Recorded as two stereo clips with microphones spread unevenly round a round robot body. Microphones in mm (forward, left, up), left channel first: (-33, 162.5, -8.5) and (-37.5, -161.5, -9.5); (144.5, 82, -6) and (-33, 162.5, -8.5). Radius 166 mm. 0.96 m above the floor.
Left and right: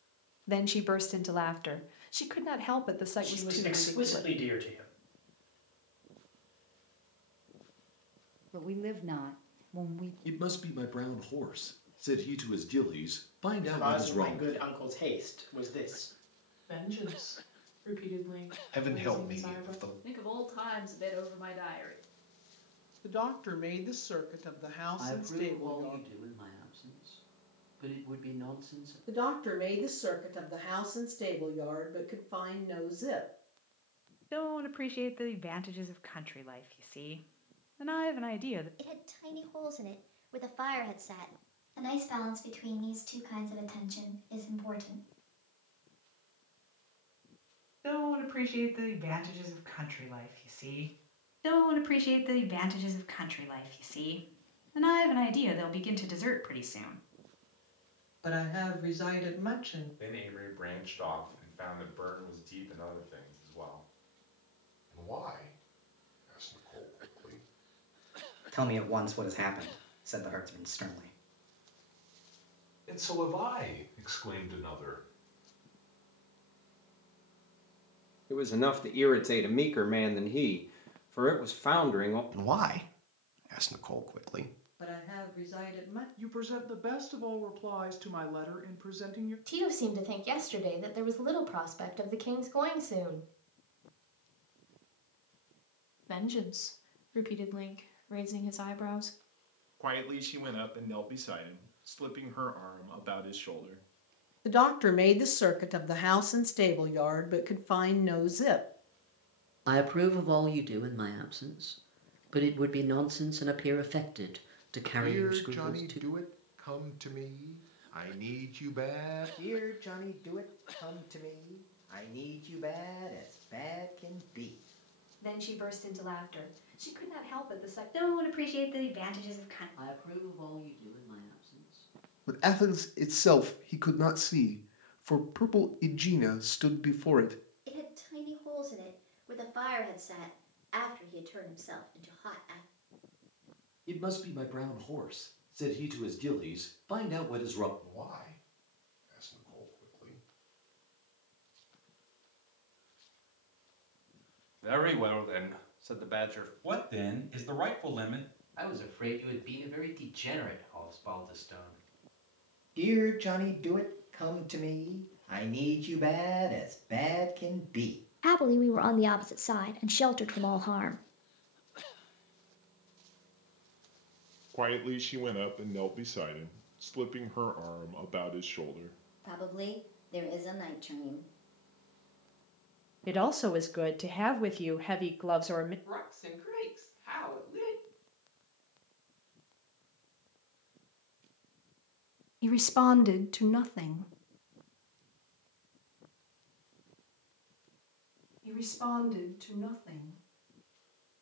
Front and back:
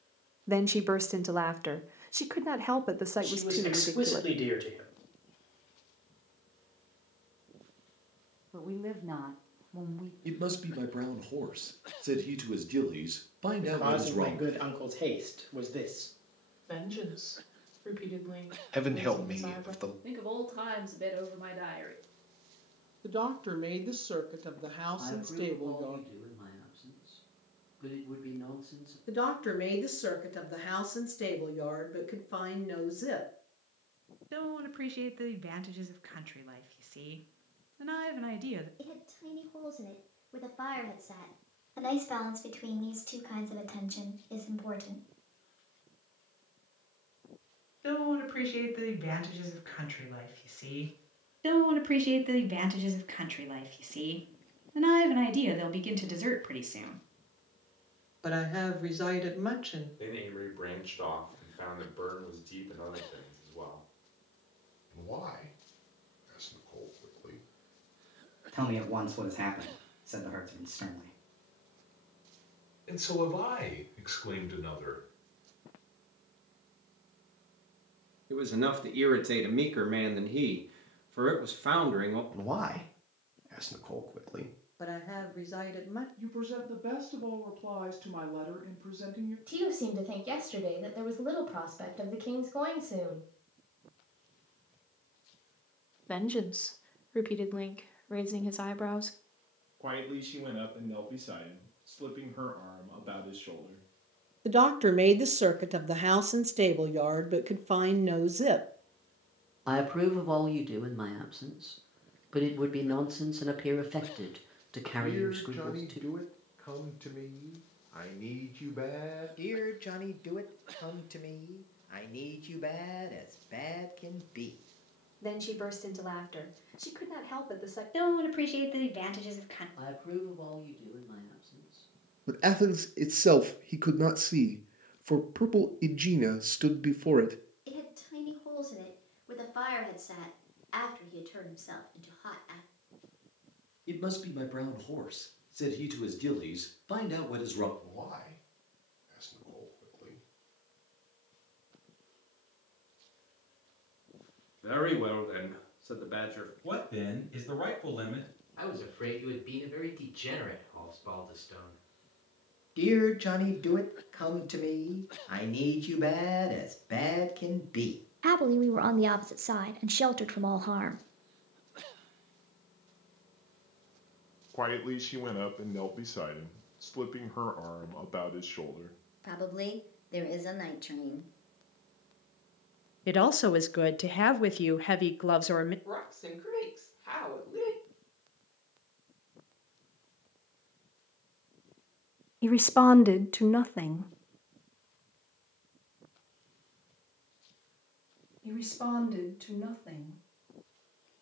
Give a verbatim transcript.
Then she burst into laughter. She could not help it, the sight She was was too exquisitely ridiculous. dear to him. But we live not when we... It must be my brown horse, said he to his gillies. Find out what is wrong. The cause of my good uncle's haste was this. Vengeance, repeatedly. Heaven help me if the... Think of old times a bit over my diary. The doctor made the circuit of the house I and stable yard. You do in my absence, but it would be nonsense. The doctor made the circuit of the house and stable yard, but could find no zip. Don't appreciate the advantages of country life, you see. And I have an idea that... It had tiny holes in it, where the fire had sat. A nice balance between these two kinds of attention is important. Don't appreciate the advantages of country life, you see. Don't appreciate the advantages of country life, you see. And I have an idea they'll begin to desert pretty soon. But I have resided much in... Then Amory branched off and found that Burton was deep in other things as well. And why? Asked Nicole quickly. Tell me at once what has happened, said the herdsman sternly. And so have I, exclaimed another. It was enough to irritate a meeker man than he, for it was foundering. And why? Asked Nicole quickly. But I have resided much. You present the best of all replies to my letter in presenting your... Tito seemed to think yesterday that there was little prospect of the king's going soon. Vengeance, repeated Link, raising his eyebrows. Quietly she went up and knelt beside him, slipping her arm about his shoulder. The doctor made the circuit of the house and stable yard, but could find no zip. I approve of all you do in my absence, but it would be nonsense and appear affected to carry Dear your scruples Johnny, to... do it, come to me. I need you bad. Dear Johnny, do it, come to me. I need you bad as bad can be. Then she burst into laughter. She could not help it, the sight... Don't appreciate the advantages of country. I approve of all you do in my absence. But Athens itself he could not see, for purple Aegina stood before it. It had tiny holes in it, where the fire had sat, after he had turned himself into hot Athens. It must be my brown horse, said he to his gillies. Find out what is wrong. Why? Asked Nicole quickly. Very well, then, said the Badger. What, then, is the rightful limit? I was afraid you had been a very degenerate, Osbaldistone. Dear Johnny, do it, come to me. I need you bad as bad can be. Happily we were on the opposite side, and sheltered from all harm. Quietly she went up and knelt beside him, slipping her arm about his shoulder. Probably there is a night train. It also is good to have with you heavy gloves or... Rocks and crakes, how it lit. He responded to nothing. He responded to nothing.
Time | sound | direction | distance
0.5 | a woman speaking | 80° left | 0.9 m
3.2 | a man speaking | 45° left | 3.5 m
8.5 | a woman speaking | 135° right | 0.7 m
10.2 | a man speaking | 130° left | 1.0 m
13.6 | a man speaking | 95° left | 1.5 m
16.7 | a woman speaking | 60° left | 4 m
18.7 | a man speaking | 70° left | 1.4 m
20.0 | a woman speaking | 120° left | 1.3 m
23.0 | a woman speaking | 90° left | 1.2 m
25.0 | a man speaking | 105° right | 1.7 m
29.1 | a woman speaking | 15° right | 1.9 m
34.3 | a woman speaking | 175° left | 0.6 m
38.8 | a woman speaking | 105° right | 1.1 m
41.8 | a woman speaking | 55° left | 3.5 m
47.8 | a woman speaking | 5° right | 3 m
51.4 | a woman speaking | 105° left | 1.9 m
58.2 | a woman speaking | 70° left | 3 m
60.0 | a man speaking | 35° left | 4.5 m
64.9 | a man speaking | 10° left | 3.5 m
68.5 | a man speaking | 140° right | 1.5 m
72.9 | a man speaking | 10° left | 3.5 m
78.3 | a man speaking | 170° left | 0.8 m
82.3 | a man speaking | 120° right | 0.7 m
84.8 | a woman speaking | 50° left | 1.3 m
86.2 | a woman speaking | 140° right | 1.4 m
89.5 | a woman speaking | 120° right | 1.7 m
96.1 | a woman speaking | 60° left | 1.0 m
99.8 | a man speaking | 135° right | 1.1 m
104.5 | a woman speaking | 100° left | 0.8 m
109.7 | a man speaking | 120° right | 0.8 m
115.0 | a man speaking | 105° right | 0.9 m
119.4 | a man speaking | 10° left | 1.3 m
125.2 | a woman speaking | 50° left | 3 m
127.9 | a woman speaking | 35° left | 2 m
129.8 | a man speaking | 40° left | 4 m
132.3 | a man speaking | 105° left | 0.9 m
137.7 | a woman speaking | 30° right | 2.5 m
143.9 | a man speaking | straight ahead | 2.0 m
147.8 | a man speaking | 25° left | 4 m
154.6 | a man speaking | 65° right | 1.2 m
156.6 | a man speaking | 90° right | 1.9 m
158.6 | a man speaking | 65° right | 2.5 m
162.8 | a man speaking | 20° right | 1.4 m
168.2 | a woman speaking | 145° left | 0.5 m
174.5 | a man speaking | 70° right | 0.5 m
179.2 | a woman speaking | 15° left | 1.4 m
183.1 | a woman speaking | straight ahead | 0.5 m
185.8 | a woman speaking | 45° left | 4 m
192.4 | a woman speaking | 55° left | 0.6 m
198.4 | a woman speaking | 55° left | 4 m